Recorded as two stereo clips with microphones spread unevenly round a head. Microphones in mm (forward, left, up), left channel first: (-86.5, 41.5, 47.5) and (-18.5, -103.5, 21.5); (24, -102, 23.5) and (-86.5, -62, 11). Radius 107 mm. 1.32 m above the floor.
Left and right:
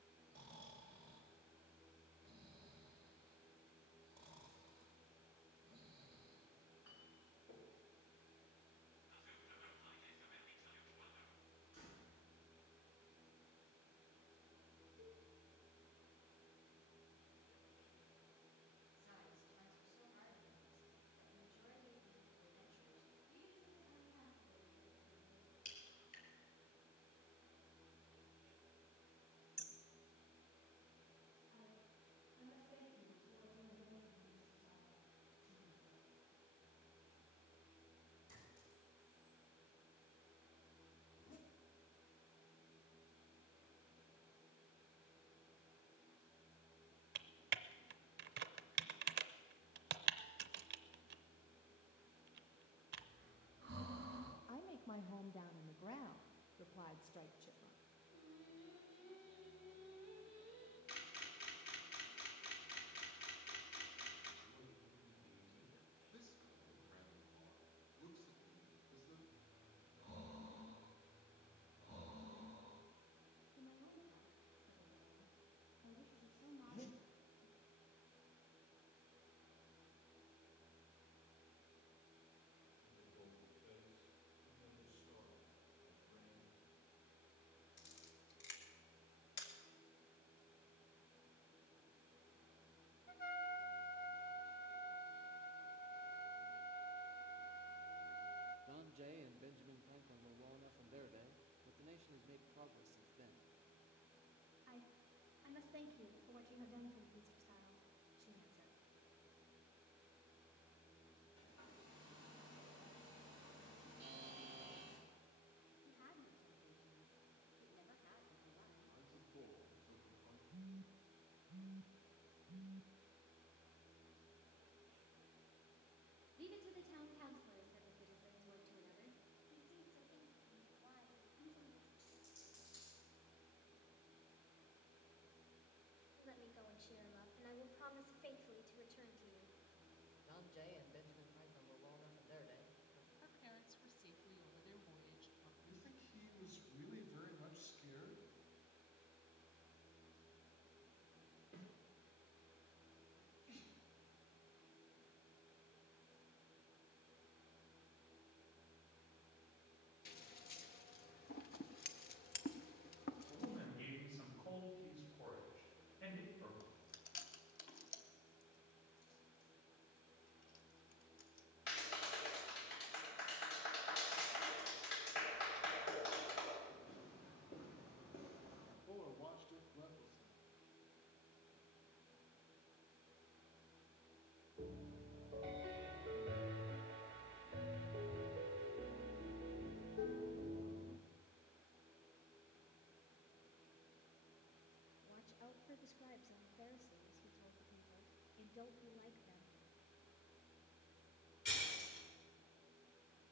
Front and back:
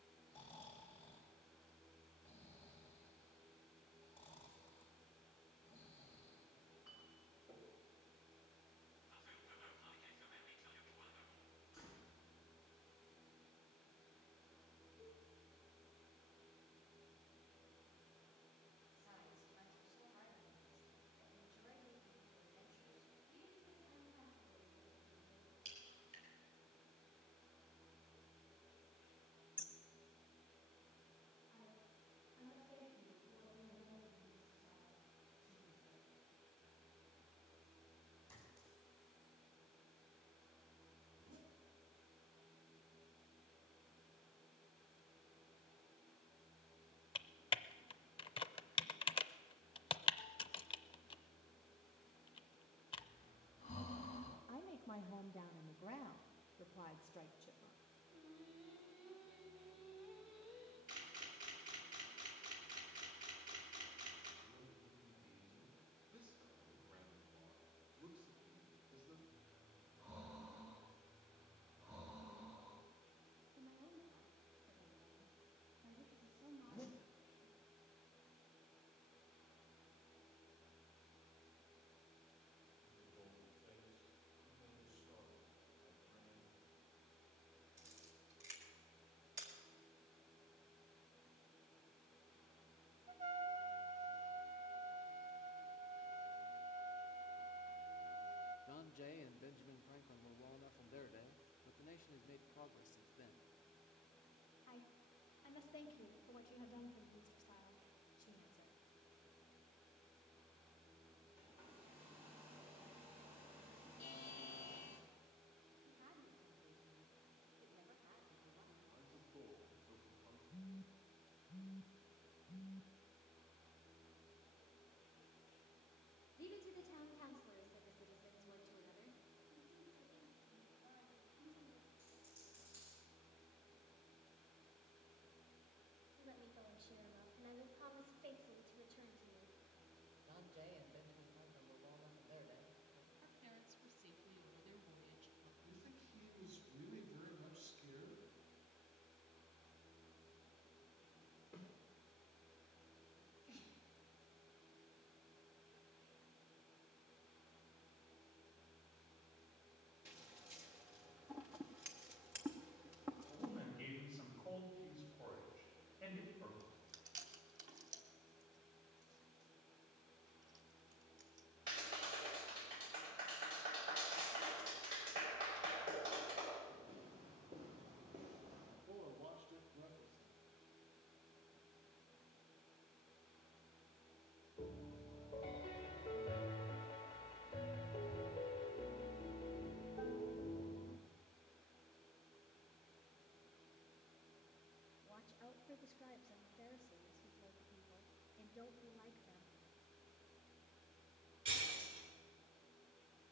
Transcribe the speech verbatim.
Science tries so hard on us, but the majority of the people in lectures really take it uncomfortably literally. I I'm excited to open one of these talks soon. I make my home down in the ground, replied Striped Chipmunk. Maybe this fellow, Granite Claw, looks at me as though No, said the lion. My wishes are so modest. The golden face remained a star like rain. John Jay and Benjamin Franklin were well enough in their day, but the nation has made progress since then. I I must thank you for what you have done for me, Mister Styles, she answered. He had no temptations. He had never had what he wanted. I suppose I took a part. Leave it to the town councilors, said the citizens one to another. He seems so interesting and wise and easily. Let me go and cheer him up, and I will promise faithfully to return to you. John Jay and Benjamin Franklin were well enough in their day, but the... Her parents were safely over their voyage. Uh, you think he was really very much scared? A woman gave me some cold peas porridge, and it burnt. The boy watched it breathlessly. Watch out for the scribes and the Pharisees, he told the people, and don't be like them.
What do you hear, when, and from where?
0.3 s snoring: 35° left, 1.9 m
6.6 s a clink: 85° left, 3 m
9.1 s whispering: 70° left, 4 m
11.7 s a door slam: 80° left, 9.5 m
15.0 s a cowbell: 120° left, 3 m
18.9 s a woman speaking: 80° left, 9.5 m
23.2 s a woman speaking: 80° left, 8.5 m
25.6 s a crack: 145° left, 4 m
29.6 s hammering: 45° left, 0.6 m
31.5 s a woman speaking: 55° left, 6 m
38.3 s a clink: 65° left, 6 m
41.1 s a zipper: 145° left, 2 m
47.1 s typing on a keyboard: 70° right, 0.5 m
53.0 s breathing: 25° right, 1.9 m
54.5 s a woman speaking: 45° left, 0.5 m
58.1 s singing: 80° left, 2 m
60.9 s a camera shutter: 130° left, 2.5 m
64.4 s a man speaking: 90° left, 9.5 m
66.1 s a man speaking: 90° left, 3 m
69.3 s breathing: 85° left, 1.4 m
73.6 s a woman speaking: 105° left, 2.0 m
76.5 s a zipper: 60° left, 0.9 m
82.8 s a man speaking: 75° left, 6 m
87.8 s a camera shutter: 120° left, 1.9 m
93.1 s a trumpet: 140° left, 1.1 m
98.7 s a man speaking: 15° right, 0.6 m
104.7 s a woman speaking: 10° left, 1.5 m
111.4 s a hair dryer: 100° left, 3.5 m
114.0 s a buzzer: straight ahead, 0.8 m
115.8 s a woman speaking: 145° left, 1.3 m
118.9 s a man speaking: 100° left, 2.5 m
120.5 s a phone buzzing: 70° right, 0.6 m
126.4 s a woman speaking: 30° left, 2.5 m
129.5 s a woman speaking: 135° left, 3 m
132.0 s a dropped coin: 100° left, 6.5 m
136.2 s a woman speaking: 155° left, 2 m
140.3 s a man speaking: 155° left, 2 m
143.2 s a woman speaking: straight behind, 1.5 m
145.6 s a man speaking: 160° left, 3 m
151.5 s a snare drum: 55° left, 3.5 m
153.2 s a sneeze: 80° left, 9.5 m
160.1 s scissors: 95° left, 0.8 m
163.3 s a man speaking: 85° left, 8 m
166.6 s chewing: 150° left, 1.1 m
171.7 s a clap: 125° left, 5.5 m
176.7 s footsteps: 120° left, 6.5 m; by 178.8 s 115° left, 3.5 m
178.9 s a man speaking: 170° left, 3 m
184.6 s a piano: 10° left, 1.9 m
190.0 s dishes clattering: 85° left, 3 m
195.0 s a woman speaking: 65° left, 0.8 m
201.4 s breaking glass: 130° left, 6 m